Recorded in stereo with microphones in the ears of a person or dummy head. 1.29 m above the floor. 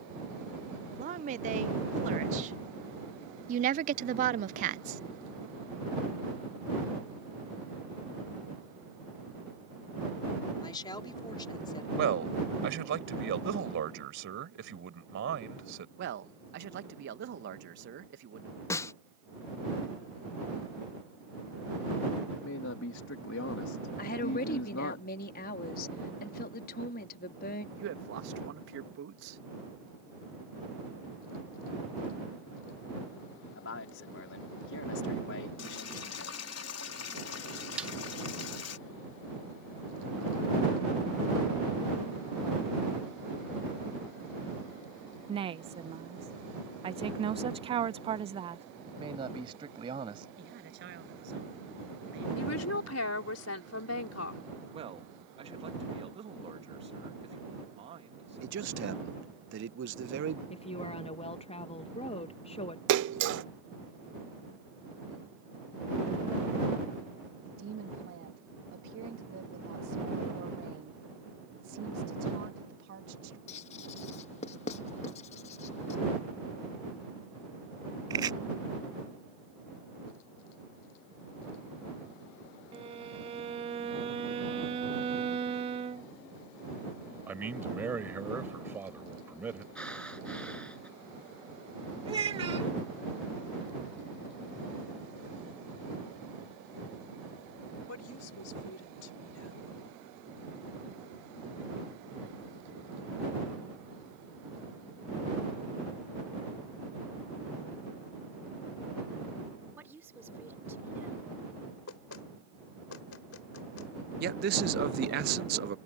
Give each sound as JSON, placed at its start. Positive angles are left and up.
{"t": 1.0, "sound": "a woman speaking", "side_deg": -35}
{"t": 3.5, "sound": "a woman speaking", "side_deg": -45}
{"t": 10.6, "sound": "a woman speaking", "side_deg": 20}
{"t": 12.0, "sound": "a man speaking", "side_deg": -70}
{"t": 16.0, "sound": "a man speaking", "side_deg": -60}
{"t": 18.7, "sound": "a snare drum", "side_deg": 15}
{"t": 22.3, "sound": "a man speaking", "side_deg": 80}
{"t": 24.0, "sound": "a woman speaking", "side_deg": 50}
{"t": 27.8, "sound": "a man speaking", "side_deg": -70}
{"t": 33.5, "sound": "a man speaking", "side_deg": 70}
{"t": 35.6, "sound": "boiling", "side_deg": 80}
{"t": 37.8, "sound": "a snare drum", "side_deg": -5}
{"t": 45.3, "sound": "a woman speaking", "side_deg": -30}
{"t": 48.9, "sound": "a man speaking", "side_deg": -30}
{"t": 50.4, "sound": "a man speaking", "side_deg": -60}
{"t": 52.4, "sound": "a woman speaking", "side_deg": 85}
{"t": 54.7, "sound": "a man speaking", "side_deg": -35}
{"t": 58.4, "sound": "a man speaking", "side_deg": -60}
{"t": 60.5, "sound": "a woman speaking", "side_deg": 35}
{"t": 62.9, "sound": "a splash", "side_deg": -60}
{"t": 67.4, "sound": "a woman speaking", "side_deg": -70}
{"t": 73.5, "sound": "writing", "side_deg": 35}
{"t": 78.1, "sound": "chopping", "side_deg": -20}
{"t": 82.7, "sound": "a violin", "side_deg": -30}
{"t": 87.3, "sound": "a man speaking", "side_deg": -15}
{"t": 89.8, "sound": "breathing", "side_deg": 5}
{"t": 92.0, "sound": "a child speaking", "side_deg": -35}
{"t": 97.9, "sound": "a woman speaking", "side_deg": 90}
{"t": 109.8, "sound": "a woman speaking", "side_deg": -15}
{"t": 111.9, "sound": "knocking", "side_deg": 80}
{"t": 114.2, "sound": "a man speaking", "side_deg": -50}